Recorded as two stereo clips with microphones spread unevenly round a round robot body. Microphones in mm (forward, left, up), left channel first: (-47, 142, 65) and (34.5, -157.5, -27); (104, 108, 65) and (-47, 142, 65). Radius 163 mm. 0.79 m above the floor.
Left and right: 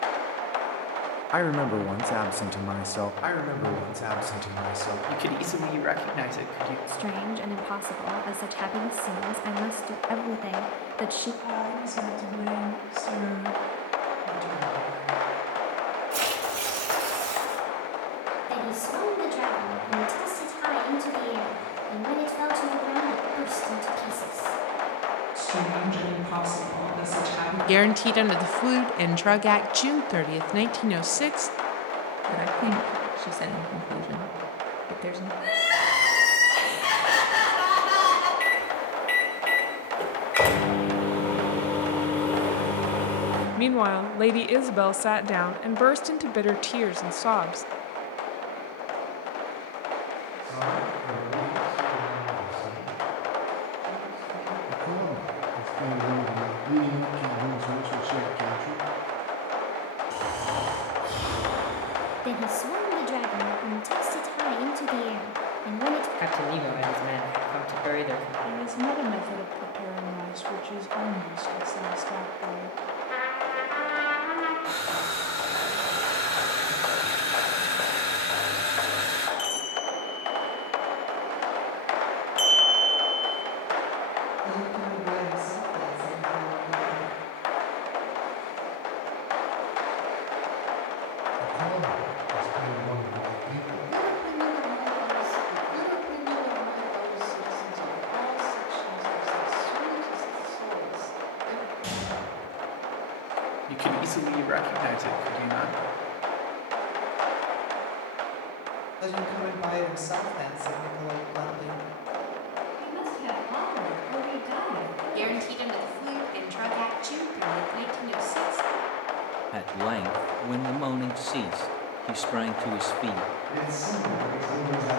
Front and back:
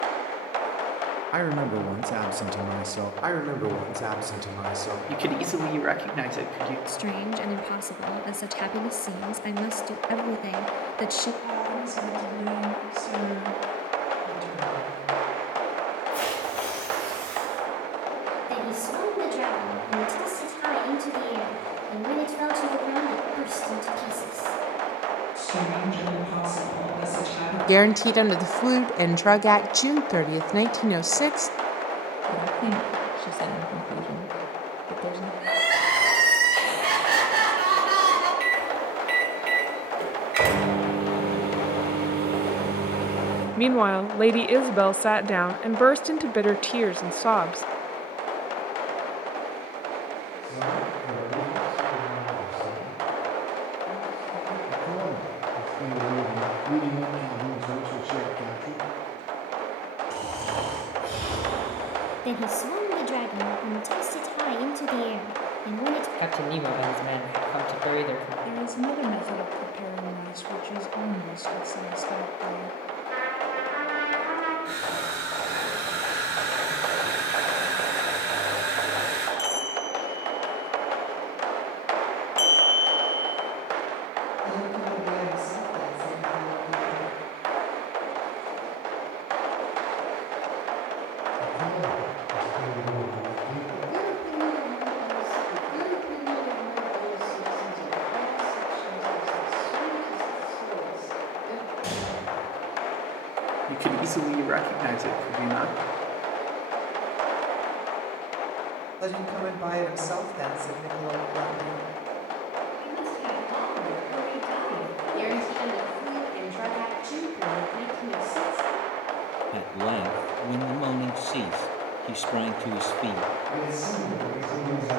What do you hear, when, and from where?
1.3 s a man speaking: 165° right, 0.8 m
3.2 s a man speaking: 100° left, 2.5 m
5.1 s a man speaking: 85° left, 1.9 m
6.9 s a woman speaking: straight ahead, 0.7 m
11.4 s a woman speaking: 160° left, 5 m
16.1 s tearing paper: 95° right, 1.4 m
18.5 s a woman speaking: 140° left, 6 m
25.4 s a woman speaking: 35° right, 8.5 m
27.7 s a woman speaking: 50° left, 0.6 m
32.3 s a woman speaking: 60° right, 1.3 m
35.4 s crying: 150° left, 5 m
38.4 s a microwave: 165° right, 2.5 m
43.6 s a woman speaking: 70° left, 0.6 m
50.4 s a man speaking: 35° right, 7.5 m
54.7 s a man speaking: 105° right, 1.3 m
60.1 s snoring: 5° left, 9 m
62.2 s a woman speaking: 25° left, 1.2 m
66.2 s a man speaking: 30° left, 1.7 m
68.5 s a woman speaking: 5° left, 1.2 m
73.1 s a trumpet: 170° right, 4 m
74.7 s crushing: 150° right, 3 m
79.4 s a chime: 60° left, 2 m
84.4 s a woman speaking: 20° right, 9.5 m
91.4 s a man speaking: 55° right, 2.5 m
93.7 s a woman speaking: 50° right, 2.5 m
95.5 s a woman speaking: 50° right, 2.5 m
101.8 s a gunshot: 5° right, 7 m
103.7 s a man speaking: 95° left, 2 m
109.0 s a woman speaking: 95° left, 5 m
112.8 s a woman speaking: 5° right, 7.5 m
115.2 s a woman speaking: 115° right, 2 m
119.5 s a man speaking: 5° right, 0.8 m
123.5 s a man speaking: 65° right, 6 m